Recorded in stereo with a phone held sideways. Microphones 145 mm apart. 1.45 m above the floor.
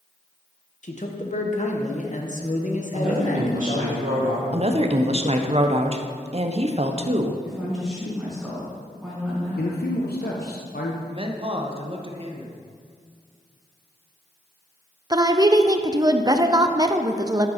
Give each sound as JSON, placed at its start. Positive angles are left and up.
{"t": 0.8, "sound": "a man speaking", "side_deg": 50, "distance_m": 1.2}
{"t": 2.9, "sound": "a woman speaking", "side_deg": -60, "distance_m": 2.5}
{"t": 4.5, "sound": "a woman speaking", "side_deg": -40, "distance_m": 0.7}
{"t": 7.4, "sound": "a woman speaking", "side_deg": -5, "distance_m": 3.0}
{"t": 9.6, "sound": "a man speaking", "side_deg": 85, "distance_m": 0.8}
{"t": 11.1, "sound": "a man speaking", "side_deg": -35, "distance_m": 0.9}
{"t": 15.1, "sound": "a woman speaking", "side_deg": -25, "distance_m": 0.5}